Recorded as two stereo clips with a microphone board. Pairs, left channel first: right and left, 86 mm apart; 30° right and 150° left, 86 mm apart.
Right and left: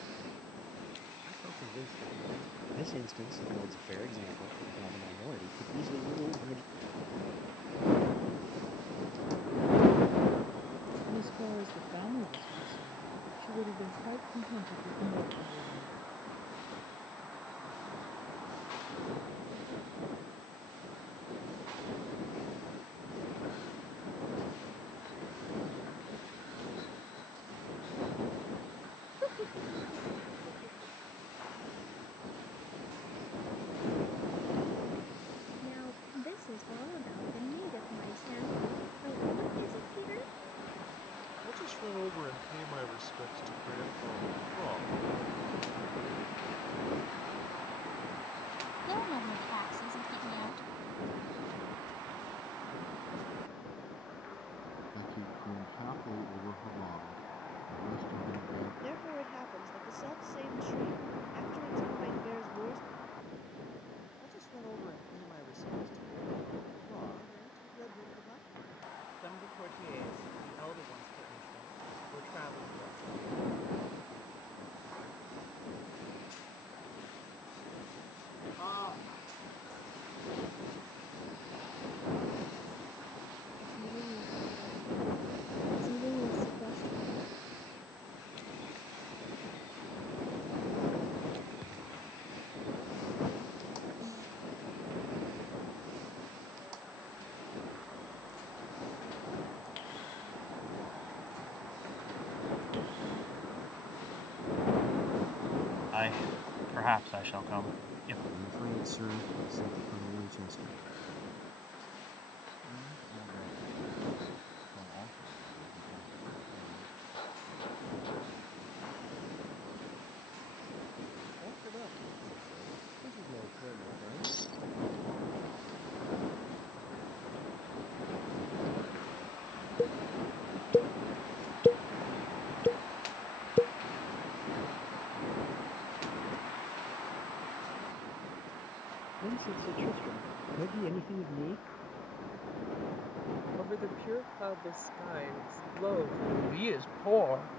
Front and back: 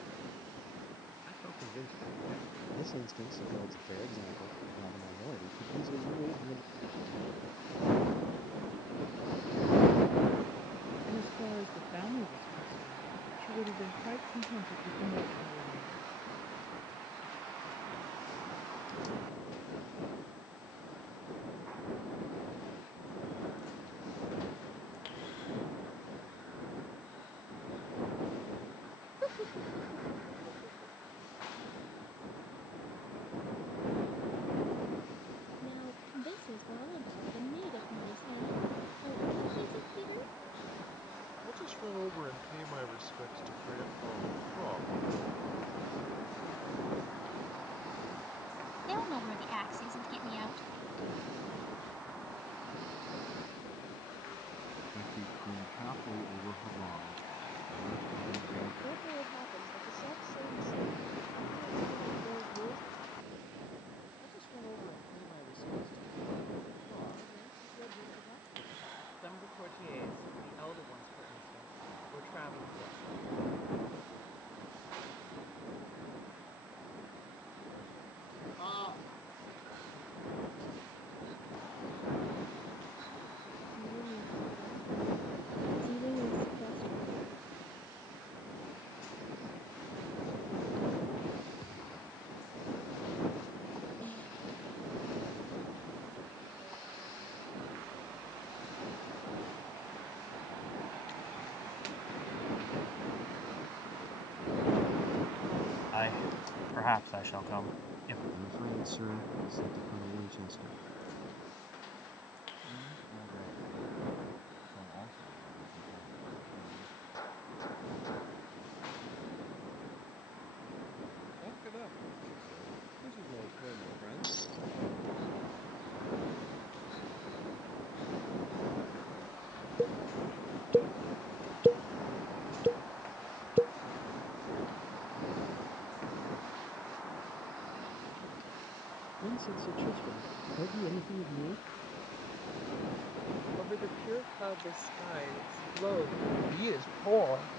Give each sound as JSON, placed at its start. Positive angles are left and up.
{"t": 1.3, "sound": "a man speaking", "azimuth_deg": 45}
{"t": 2.7, "sound": "a man speaking", "azimuth_deg": 5}
{"t": 11.1, "sound": "a woman speaking", "azimuth_deg": 80}
{"t": 29.2, "sound": "laughter", "azimuth_deg": 50}
{"t": 35.6, "sound": "a woman speaking", "azimuth_deg": -30}
{"t": 41.4, "sound": "a man speaking", "azimuth_deg": -160}
{"t": 48.9, "sound": "a woman speaking", "azimuth_deg": -120}
{"t": 54.9, "sound": "a man speaking", "azimuth_deg": -90}
{"t": 58.8, "sound": "a woman speaking", "azimuth_deg": 5}
{"t": 64.2, "sound": "a man speaking", "azimuth_deg": -35}
{"t": 69.2, "sound": "a woman speaking", "azimuth_deg": -70}
{"t": 78.6, "sound": "a scream", "azimuth_deg": -30}
{"t": 83.7, "sound": "a woman speaking", "azimuth_deg": -30}
{"t": 85.8, "sound": "a woman speaking", "azimuth_deg": -35}
{"t": 91.6, "sound": "a thud", "azimuth_deg": 10}
{"t": 94.0, "sound": "a snare drum", "azimuth_deg": 40}
{"t": 105.9, "sound": "a man speaking", "azimuth_deg": 20}
{"t": 108.3, "sound": "a man speaking", "azimuth_deg": 130}
{"t": 112.7, "sound": "a man speaking", "azimuth_deg": -55}
{"t": 117.1, "sound": "a gunshot", "azimuth_deg": -75}
{"t": 121.4, "sound": "a man speaking", "azimuth_deg": 45}
{"t": 124.2, "sound": "breaking glass", "azimuth_deg": -60}
{"t": 129.8, "sound": "a pop", "azimuth_deg": -150}
{"t": 139.2, "sound": "a man speaking", "azimuth_deg": -20}
{"t": 143.6, "sound": "a woman speaking", "azimuth_deg": 95}
{"t": 146.4, "sound": "a woman speaking", "azimuth_deg": -25}